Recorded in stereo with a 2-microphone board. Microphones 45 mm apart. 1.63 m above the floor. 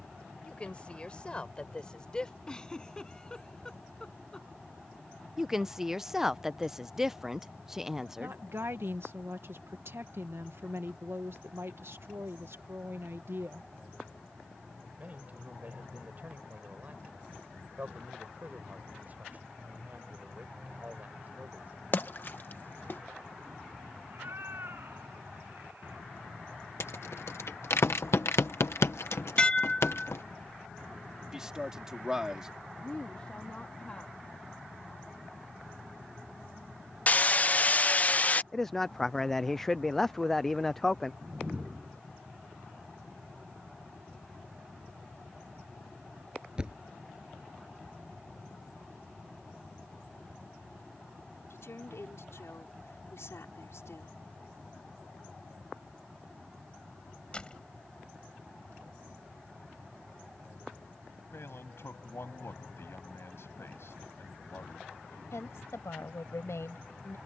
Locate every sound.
0.4 s a woman speaking: 30° left (ahead or behind); by 2.4 s 20° left (ahead or behind)
2.5 s a giggle: 15° left (ahead or behind)
5.4 s a woman speaking: 10° right (ahead or behind)
8.2 s a woman speaking: 65° right (ahead or behind)
15.0 s a man speaking: 35° right (ahead or behind)
21.9 s a splash: 50° left (ahead or behind)
24.1 s a cat meowing: 60° right (ahead or behind)
26.8 s a rattle: 75° left (ahead or behind)
29.4 s dishes clattering: 25° left (ahead or behind)
31.3 s a man speaking: 15° right (ahead or behind)
32.8 s a woman speaking: 25° left (ahead or behind)
37.1 s hammering: 35° left (ahead or behind)
38.5 s a man speaking: 10° left (ahead or behind)
41.2 s a whoosh: 20° right (ahead or behind)
46.6 s a thud: 20° right (ahead or behind)
51.5 s a woman speaking: 85° left
57.3 s a door slam: 25° left (ahead or behind)
61.3 s a man speaking: 65° left (ahead or behind)
65.3 s a woman speaking: 90° left